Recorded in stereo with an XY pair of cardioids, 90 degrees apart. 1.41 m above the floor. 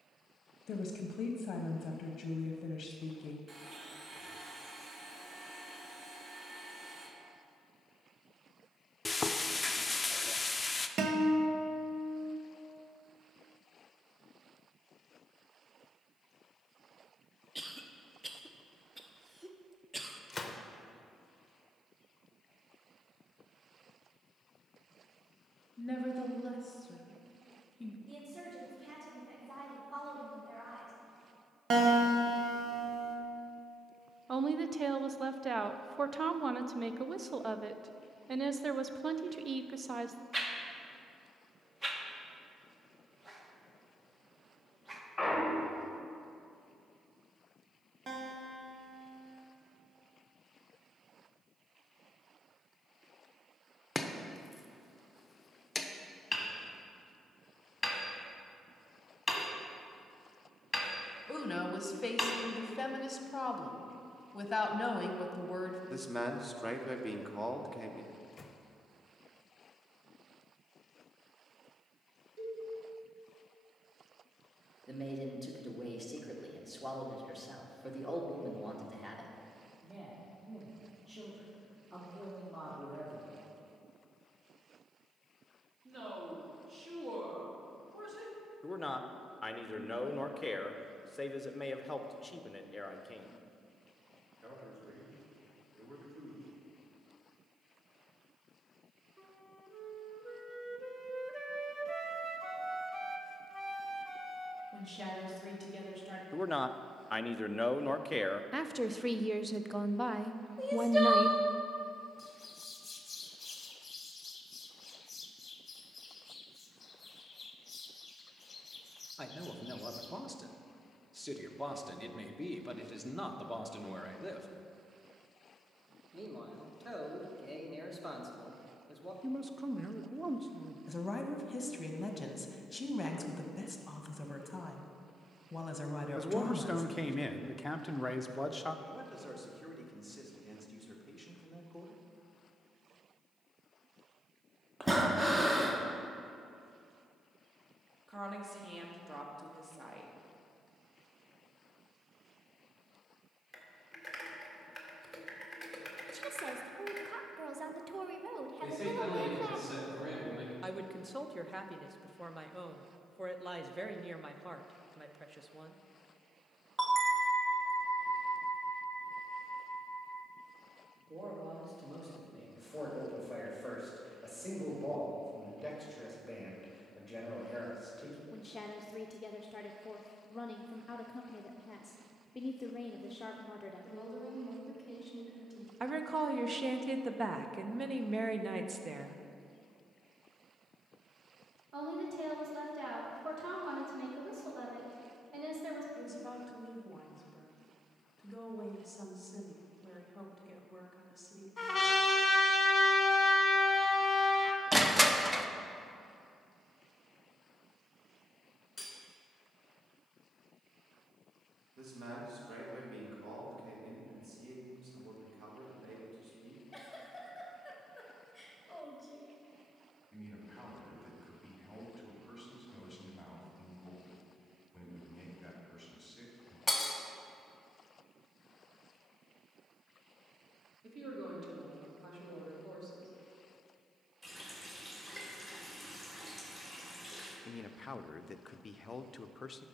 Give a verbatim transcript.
There was complete silence after Julia finished speaking. Nevertheless, sir, you... The insurgents panted with anxiety, following with their eyes. Only the tail was left out, for Tom wanted to make a whistle of it, and as there was plenty to eat besides... Una was facing the feminist problem, without knowing what the word... This man, straight by being called, came in. The maiden took it away secretly and swallowed it herself, for the old woman wanted to have it. Men, women, children, a willing model of everything. No, sure. Or is it? Sure not. I neither know nor care, save as it may have helped to cheapen it ere I came. When shadows three together start... Sure not. I neither know nor care. After three years had gone by, one night... I know of no other Boston. City of Boston, it may be, but it is not the Boston where I live. Meanwhile, Toad, gay and irresponsible, is walking... You must come here at once. As a writer of history and legends, she ranks with the best authors of her time. While as a writer as of dramas... As Wolverstone came in, the captain raised bloodshot... What does our security consist against usurpation from that quarter? Carling's hand dropped to his side. On the Tory Road, have they a little I would consult your happiness before my own, for it lies very near my heart, my precious one. War belongs to most of me. Before Golden fired first, a single ball from the dexterous band of General Harris taking... When shadows three together started forth, running from out a company that passed, beneath the reign of the sharp martyrdom. I recall your shanty at the back, and many merry nights there. Only the tail was left out, for Tom wanted to make a whistle of it, and as there was... He was about to leave Winesburg, to go away to some city, where he hoped to get work on the city. This man, straight by being called, came in and seeing someone recovered and able to speak. Oh, gee. You mean a powder that could be held to a person's nose and mouth and open when it would make that person sick? If you were going to, I should order horses. You mean a powder that could be held to a person?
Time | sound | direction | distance
0.7 | a woman speaking | 70° left | 0.7 m
3.5 | a blender | 50° right | 1.6 m
9.1 | frying | 30° left | 0.5 m
11.0 | a guitar | 65° right | 1.0 m
17.6 | a cough | 10° right | 1.0 m
20.3 | a gunshot | 30° left | 0.8 m
25.8 | a woman speaking | 25° left | 1.8 m
28.1 | a woman speaking | 30° right | 3.5 m
31.7 | a guitar | 70° right | 1.5 m
34.3 | a woman speaking | 40° right | 0.6 m
40.3 | a whoosh | 20° right | 1.3 m
45.2 | a clunk | 15° left | 1.5 m
48.1 | a guitar | 45° right | 1.4 m
54.0 | chopping | 20° left | 0.8 m
56.3 | hammering | 10° left | 2 m
61.3 | a woman speaking | 25° left | 1.2 m
65.9 | a man speaking | 10° right | 1.0 m
68.1 | a microwave | 35° left | 0.9 m
72.4 | a cowbell | 55° right | 3.5 m
74.9 | a man speaking | 10° right | 1.8 m
79.8 | a man speaking | 15° right | 2 m
85.8 | a woman speaking | 40° right | 3 m
88.6 | a man speaking | 20° left | 0.9 m
94.4 | a man speaking | 45° right | 3 m
99.2 | a flute | 15° right | 1.0 m
104.7 | a woman speaking | 30° right | 2 m
106.3 | a man speaking | 15° left | 0.5 m
108.5 | a woman speaking | 10° right | 0.6 m
110.6 | crying | 20° right | 1.4 m
112.2 | a bird | 35° left | 1.0 m
119.2 | a man speaking | straight ahead | 1.0 m
126.1 | a man speaking | 15° right | 1.7 m
129.2 | a man speaking | 20° right | 0.8 m
130.9 | a woman speaking | 25° left | 1.2 m
136.2 | a man speaking | 15° left | 0.8 m
138.8 | a man speaking | 10° right | 1.7 m
144.8 | breathing | 15° right | 1.2 m
148.1 | a woman speaking | 25° right | 1.7 m
153.5 | typing on a keyboard | 5° right | 1.6 m
156.1 | a woman speaking | 40° right | 0.9 m
158.6 | a man speaking | 20° right | 3.5 m
160.6 | a woman speaking | 15° right | 0.8 m
166.8 | a bell | 25° right | 1.1 m
171.1 | a man speaking | 45° right | 3 m
172.6 | a man speaking | straight ahead | 2.0 m
178.3 | a woman speaking | 35° left | 0.6 m
183.8 | a woman speaking | 15° right | 3 m
185.8 | a woman speaking | 40° right | 0.8 m
191.7 | a woman speaking | 65° right | 2.5 m
195.9 | a woman speaking | straight ahead | 2.5 m
201.6 | a trumpet | 30° left | 1.3 m
204.7 | crushing | 5° right | 0.7 m
208.8 | cutlery clinking | 20° left | 2 m
211.8 | a man speaking | 70° right | 2.5 m
216.7 | a giggle | straight ahead | 2 m
220.1 | a man speaking | straight ahead | 3.5 m
226.7 | breaking glass | 15° left | 1.8 m
230.8 | a woman speaking | 60° right | 2.5 m
234.2 | a running tap | 15° right | 3.5 m
237.4 | a man speaking | 40° left | 0.5 m